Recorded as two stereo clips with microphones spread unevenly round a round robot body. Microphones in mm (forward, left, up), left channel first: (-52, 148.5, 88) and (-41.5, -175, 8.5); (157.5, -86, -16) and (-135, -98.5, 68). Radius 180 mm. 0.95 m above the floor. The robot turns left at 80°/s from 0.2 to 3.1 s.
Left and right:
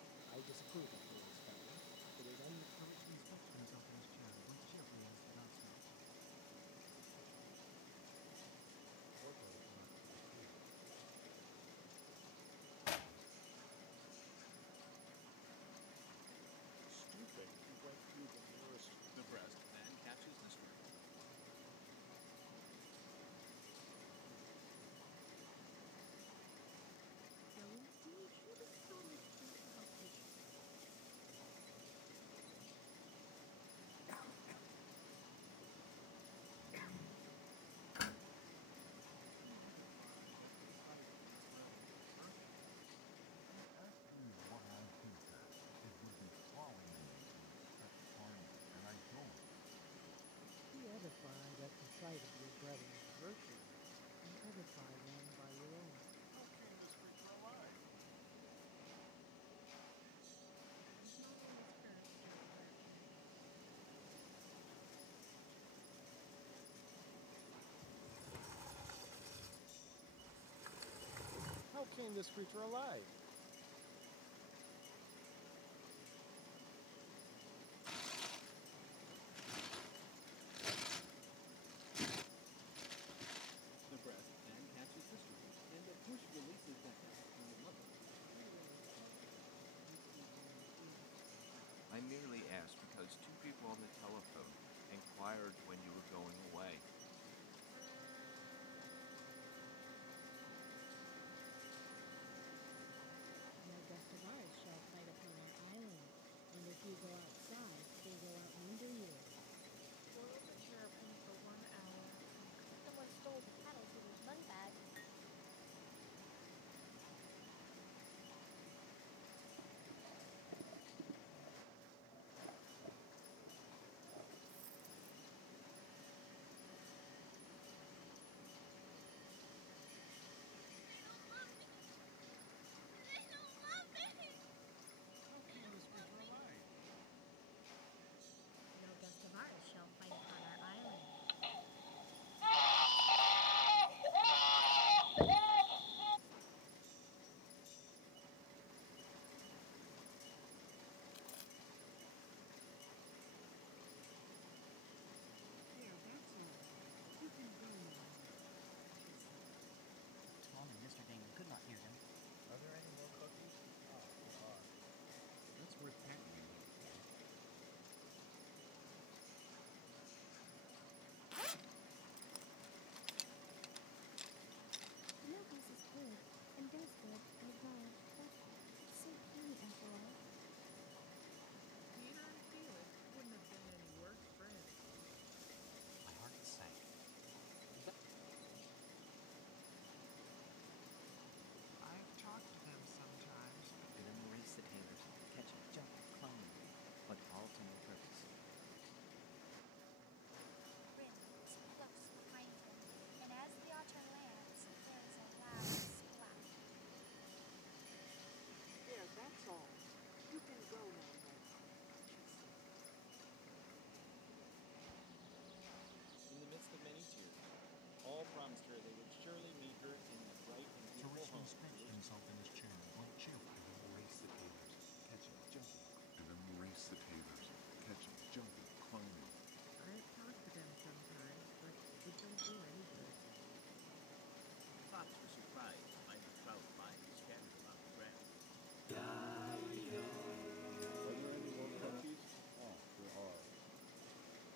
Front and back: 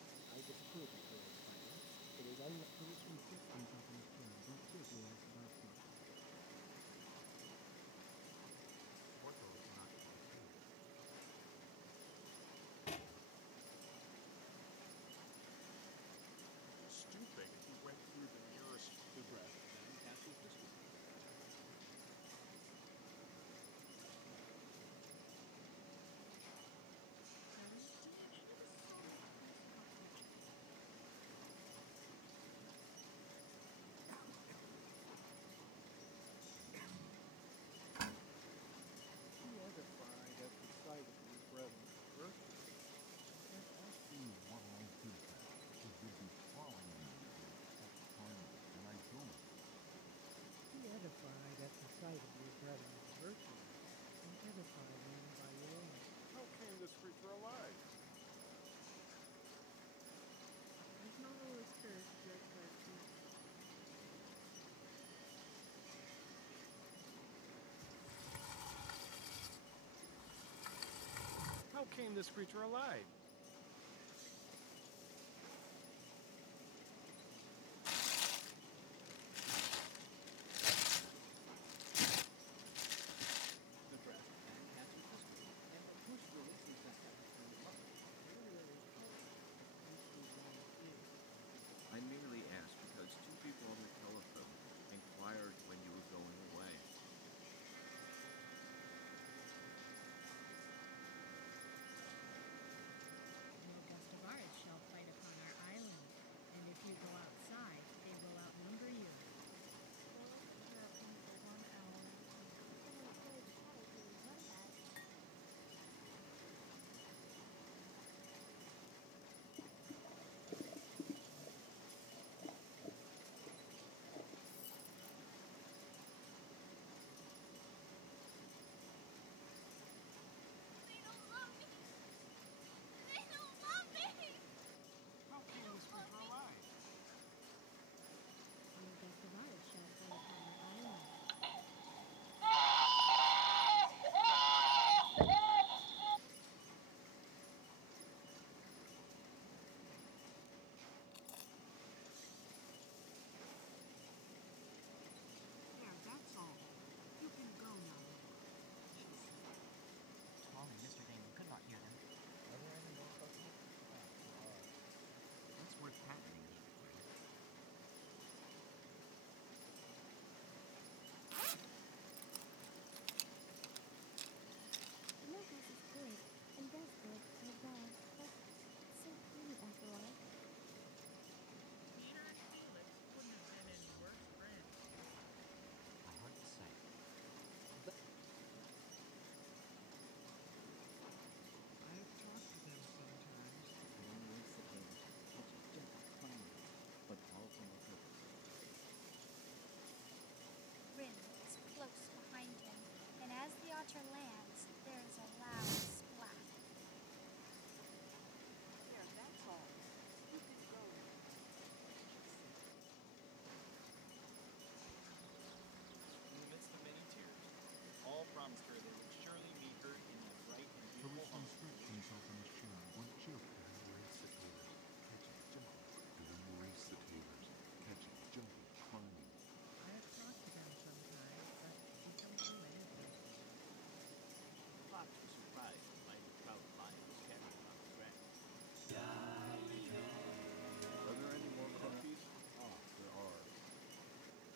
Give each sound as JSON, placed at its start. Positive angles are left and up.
{"t": 0.3, "sound": "a man speaking", "azimuth_deg": 125}
{"t": 2.8, "sound": "a man speaking", "azimuth_deg": 110}
{"t": 9.2, "sound": "a man speaking", "azimuth_deg": -25}
{"t": 12.9, "sound": "knocking", "azimuth_deg": 80}
{"t": 16.9, "sound": "a man speaking", "azimuth_deg": -25}
{"t": 19.1, "sound": "a man speaking", "azimuth_deg": 105}
{"t": 27.6, "sound": "a woman speaking", "azimuth_deg": 10}
{"t": 34.1, "sound": "a cough", "azimuth_deg": 130}
{"t": 38.0, "sound": "a door slam", "azimuth_deg": 140}
{"t": 39.4, "sound": "a man speaking", "azimuth_deg": -75}
{"t": 43.8, "sound": "a man speaking", "azimuth_deg": 100}
{"t": 50.7, "sound": "a man speaking", "azimuth_deg": -120}
{"t": 56.3, "sound": "a man speaking", "azimuth_deg": -75}
{"t": 61.0, "sound": "a woman speaking", "azimuth_deg": -95}
{"t": 67.8, "sound": "a sliding door", "azimuth_deg": -10}
{"t": 71.7, "sound": "a man speaking", "azimuth_deg": -135}
{"t": 77.8, "sound": "tearing paper", "azimuth_deg": 10}
{"t": 83.9, "sound": "a man speaking", "azimuth_deg": 165}
{"t": 88.2, "sound": "a man speaking", "azimuth_deg": -35}
{"t": 91.9, "sound": "a man speaking", "azimuth_deg": 50}
{"t": 97.7, "sound": "a trumpet", "azimuth_deg": -165}
{"t": 103.6, "sound": "a woman speaking", "azimuth_deg": -15}
{"t": 110.1, "sound": "a woman speaking", "azimuth_deg": 140}
{"t": 112.9, "sound": "a woman speaking", "azimuth_deg": 95}
{"t": 115.0, "sound": "cutlery clinking", "azimuth_deg": 35}
{"t": 119.6, "sound": "boiling", "azimuth_deg": -65}
{"t": 124.5, "sound": "a dropped coin", "azimuth_deg": -40}
{"t": 130.9, "sound": "crying", "azimuth_deg": -135}
{"t": 135.3, "sound": "a man speaking", "azimuth_deg": -25}
{"t": 138.8, "sound": "a woman speaking", "azimuth_deg": 80}
{"t": 140.1, "sound": "a baby crying", "azimuth_deg": 155}
{"t": 145.2, "sound": "knocking", "azimuth_deg": -175}
{"t": 151.1, "sound": "chewing", "azimuth_deg": 30}
{"t": 155.8, "sound": "a woman speaking", "azimuth_deg": -25}
{"t": 160.3, "sound": "a man speaking", "azimuth_deg": 155}
{"t": 162.5, "sound": "a man speaking", "azimuth_deg": 110}
{"t": 165.6, "sound": "a man speaking", "azimuth_deg": -150}
{"t": 171.3, "sound": "a zipper", "azimuth_deg": -155}
{"t": 175.2, "sound": "a woman speaking", "azimuth_deg": 35}
{"t": 182.0, "sound": "a woman speaking", "azimuth_deg": 10}
{"t": 183.6, "sound": "an explosion", "azimuth_deg": 55}
{"t": 186.0, "sound": "a man speaking", "azimuth_deg": 105}
{"t": 191.8, "sound": "a woman speaking", "azimuth_deg": 75}
{"t": 194.0, "sound": "a man speaking", "azimuth_deg": 70}
{"t": 200.9, "sound": "a woman speaking", "azimuth_deg": -90}
{"t": 205.5, "sound": "a whoosh", "azimuth_deg": -75}
{"t": 208.9, "sound": "a woman speaking", "azimuth_deg": 180}
{"t": 214.9, "sound": "a bird", "azimuth_deg": -150}
{"t": 216.3, "sound": "a man speaking", "azimuth_deg": -155}
{"t": 221.0, "sound": "a man speaking", "azimuth_deg": 100}
{"t": 223.6, "sound": "a man speaking", "azimuth_deg": 50}
{"t": 226.2, "sound": "a man speaking", "azimuth_deg": 135}
{"t": 229.8, "sound": "a woman speaking", "azimuth_deg": 150}
{"t": 232.2, "sound": "cutlery clinking", "azimuth_deg": -145}
{"t": 234.8, "sound": "a man speaking", "azimuth_deg": 145}
{"t": 238.9, "sound": "singing", "azimuth_deg": 175}
{"t": 241.0, "sound": "a man speaking", "azimuth_deg": -155}